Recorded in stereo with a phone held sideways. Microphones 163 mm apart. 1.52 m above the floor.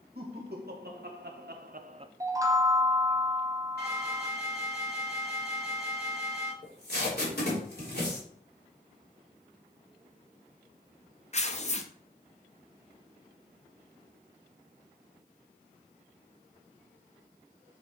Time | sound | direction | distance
0.1 | laughter | 70° right (ahead or behind) | 2.5 m
2.2 | a chime | 20° right (ahead or behind) | 0.8 m
3.8 | an alarm | 70° left (ahead or behind) | 3 m
6.6 | tape being pulled | 75° left (ahead or behind) | 2.5 m
11.3 | tearing paper | 40° left (ahead or behind) | 0.7 m